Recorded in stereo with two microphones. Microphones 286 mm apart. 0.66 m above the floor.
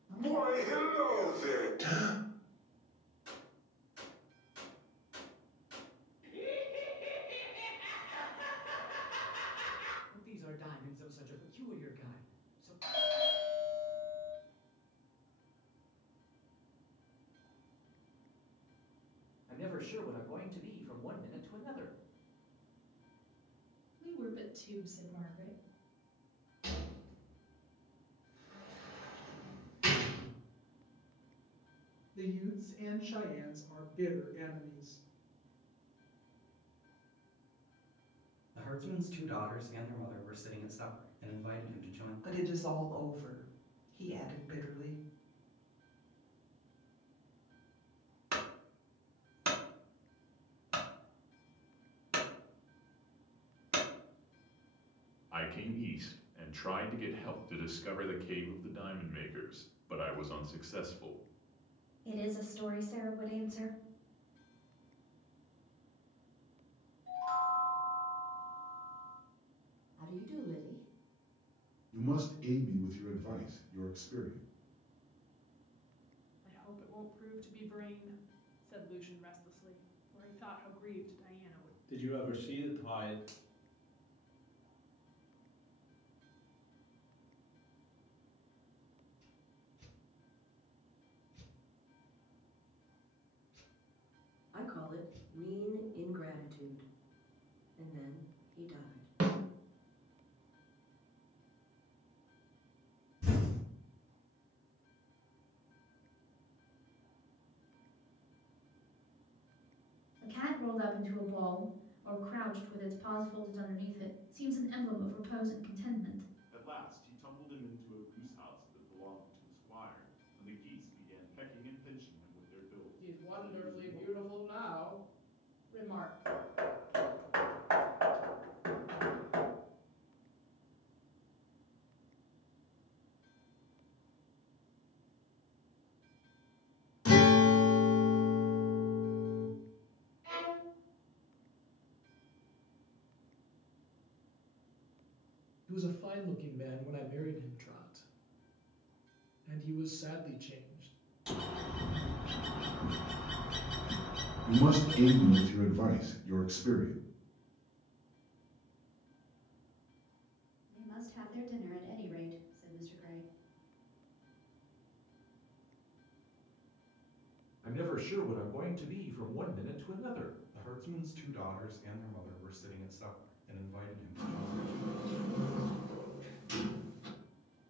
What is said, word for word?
Why, hello there. These are diamonds of such a peculiar kind. So I'm never sure what I'm going to be from one minute to another. We were but two, said Margaret. The Utes and Cheyennes are bitter enemies. The herdsman's two daughters and their mother were sitting at supper and invited him to join. But it is all over, he added bitterly. I came east and tried to get help to discover the cave of the diamond makers, but I was unsuccessful. It is a story, Sarah would answer. How do you do, Liddy? You must aid me with your advice, your experience. I hope it won't prove to be brain, said Lucian restlessly, for he thought how grieved Diana would. Did you ever see the tide? I call it mean ingratitude. And then he died. A cat rolled up into a ball, or crouched with its paws folded underneath it, seems an emblem of repose and contentment. At last he tumbled him into a goose house that belonged to the squire, and the geese began pecking and pinching him with their bills. He's wonderfully he beautiful now. Remark. He was a fine-looking man when I married him, Trot. And he was sadly changed. You must aid me with your advice, your experience. They must have their dinner at any rate, said Mister Gray. I'm never sure what I'm going to be from one minute to another. The herdsman's two daughters and their mother were sitting at supper and invited him to join.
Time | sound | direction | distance
0.1 | laughter | 5° right (ahead or behind) | 1.3 m
1.8 | a gasp | 10° left (ahead or behind) | 0.7 m
3.2 | a gunshot | 55° right (ahead or behind) | 1.6 m
6.2 | laughter | 30° left (ahead or behind) | 0.7 m
10.1 | a man speaking | 35° left (ahead or behind) | 0.9 m
12.8 | a doorbell | 10° right (ahead or behind) | 1.4 m
19.5 | a man speaking | 10° left (ahead or behind) | 0.9 m
24.0 | a woman speaking | 20° right (ahead or behind) | 1.2 m
26.6 | a rattle | 75° right (ahead or behind) | 0.8 m
32.1 | a woman speaking | 25° left (ahead or behind) | 1.2 m
38.5 | a man speaking | 40° right (ahead or behind) | 1.4 m
42.2 | a woman speaking | 10° left (ahead or behind) | 1.0 m
48.3 | a clunk | 70° right (ahead or behind) | 0.7 m
55.3 | a man speaking | centre (ahead or behind) | 0.5 m
62.0 | a woman speaking | 5° right (ahead or behind) | 0.8 m
67.1 | a chime | 45° right (ahead or behind) | 0.7 m
70.0 | a woman speaking | 30° right (ahead or behind) | 0.6 m
71.9 | a man speaking | 45° right (ahead or behind) | 0.9 m
76.4 | a woman speaking | 5° left (ahead or behind) | 0.5 m
81.9 | a man speaking | 25° left (ahead or behind) | 0.5 m
83.3 | a finger snap | 10° right (ahead or behind) | 1.0 m
89.2 | a whoosh | 40° right (ahead or behind) | 1.1 m
94.5 | a woman speaking | 35° right (ahead or behind) | 1.3 m
99.2 | a snare drum | 55° right (ahead or behind) | 0.6 m
103.2 | an explosion | 65° right (ahead or behind) | 1.3 m
110.2 | a woman speaking | 50° right (ahead or behind) | 1.7 m
116.5 | a man speaking | 5° left (ahead or behind) | 1.0 m
123.0 | a woman speaking | 20° right (ahead or behind) | 0.9 m
126.2 | hammering | 80° right | 0.8 m
137.1 | a guitar | 55° left (ahead or behind) | 0.5 m
140.2 | a violin | 35° right (ahead or behind) | 1.4 m
145.7 | a man speaking | 30° right (ahead or behind) | 0.6 m
151.3 | a bird | 5° right (ahead or behind) | 0.5 m
154.5 | a man speaking | 25° right (ahead or behind) | 0.7 m
160.7 | a woman speaking | 45° right (ahead or behind) | 1.1 m
167.6 | a man speaking | 50° right (ahead or behind) | 1.9 m
170.5 | a man speaking | 35° right (ahead or behind) | 1.7 m
174.2 | a sliding door | 40° right (ahead or behind) | 1.1 m